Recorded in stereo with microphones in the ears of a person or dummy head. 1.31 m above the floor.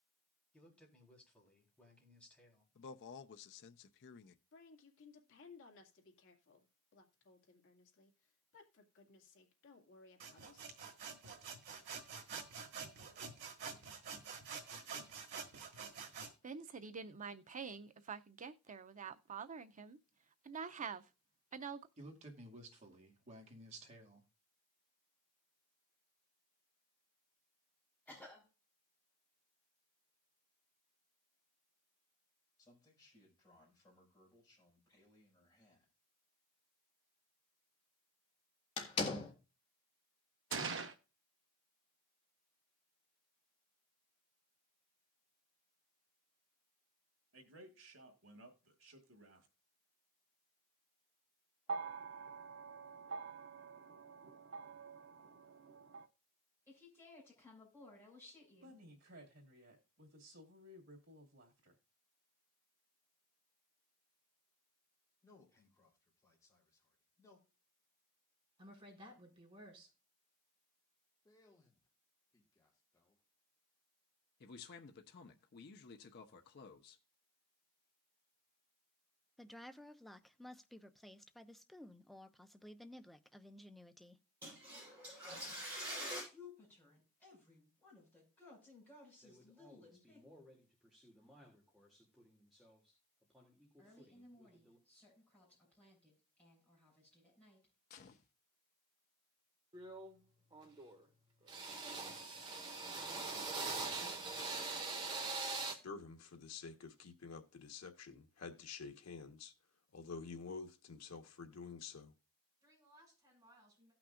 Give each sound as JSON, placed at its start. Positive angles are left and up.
{"t": 0.5, "sound": "a man speaking", "side_deg": 5, "distance_m": 3.5}
{"t": 2.8, "sound": "a man speaking", "side_deg": 65, "distance_m": 0.8}
{"t": 4.5, "sound": "a woman speaking", "side_deg": 75, "distance_m": 2.0}
{"t": 10.2, "sound": "sawing", "side_deg": -55, "distance_m": 1.4}
{"t": 16.4, "sound": "a woman speaking", "side_deg": -40, "distance_m": 0.5}
{"t": 22.0, "sound": "a man speaking", "side_deg": -40, "distance_m": 2.0}
{"t": 28.1, "sound": "a cough", "side_deg": 10, "distance_m": 4.0}
{"t": 32.6, "sound": "a man speaking", "side_deg": 20, "distance_m": 5.5}
{"t": 38.8, "sound": "a door slam", "side_deg": 35, "distance_m": 1.9}
{"t": 40.5, "sound": "a gunshot", "side_deg": -65, "distance_m": 0.9}
{"t": 47.3, "sound": "a man speaking", "side_deg": -70, "distance_m": 2.0}
{"t": 51.7, "sound": "a bell", "side_deg": -65, "distance_m": 0.7}
{"t": 56.7, "sound": "a woman speaking", "side_deg": 15, "distance_m": 6.5}
{"t": 58.6, "sound": "a woman speaking", "side_deg": -80, "distance_m": 2.0}
{"t": 65.2, "sound": "a man speaking", "side_deg": 15, "distance_m": 4.0}
{"t": 68.6, "sound": "a woman speaking", "side_deg": -30, "distance_m": 4.5}
{"t": 71.2, "sound": "a man speaking", "side_deg": 20, "distance_m": 1.7}
{"t": 74.4, "sound": "a man speaking", "side_deg": 55, "distance_m": 1.0}
{"t": 79.4, "sound": "a woman speaking", "side_deg": 0, "distance_m": 0.8}
{"t": 84.4, "sound": "a toilet flushing", "side_deg": -10, "distance_m": 8.0}
{"t": 86.3, "sound": "a woman speaking", "side_deg": 10, "distance_m": 6.5}
{"t": 89.2, "sound": "a man speaking", "side_deg": 0, "distance_m": 2.5}
{"t": 93.8, "sound": "a woman speaking", "side_deg": 5, "distance_m": 7.5}
{"t": 97.9, "sound": "a gunshot", "side_deg": 50, "distance_m": 1.0}
{"t": 99.7, "sound": "a drill", "side_deg": -25, "distance_m": 1.5}
{"t": 105.8, "sound": "a man speaking", "side_deg": 75, "distance_m": 1.3}
{"t": 112.6, "sound": "a woman speaking", "side_deg": -20, "distance_m": 6.5}